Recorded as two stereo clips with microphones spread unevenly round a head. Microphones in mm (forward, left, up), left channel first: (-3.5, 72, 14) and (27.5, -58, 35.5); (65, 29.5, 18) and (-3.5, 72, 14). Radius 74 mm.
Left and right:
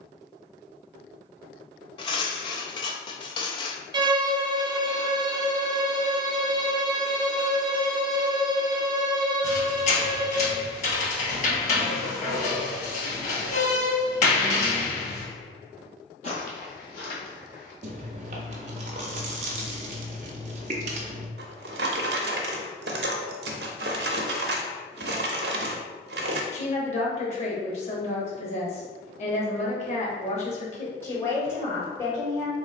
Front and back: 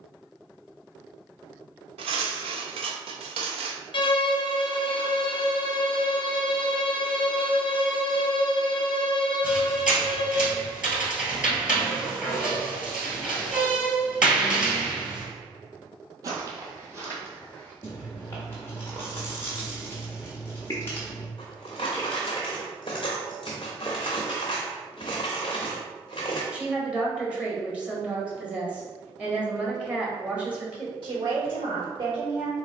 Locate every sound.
2.0 s cutlery clinking: 165° left, 0.5 m
3.9 s a violin: 15° right, 0.6 m
9.4 s a squeak: 65° left, 1.8 m
16.2 s footsteps: 135° left, 1.2 m; by 17.7 s 85° left, 2.5 m
17.8 s chewing: 100° right, 0.6 m
21.4 s a drawer: 95° right, 0.6 m
26.5 s a woman speaking: 75° left, 1.8 m
31.0 s a woman speaking: 175° left, 1.4 m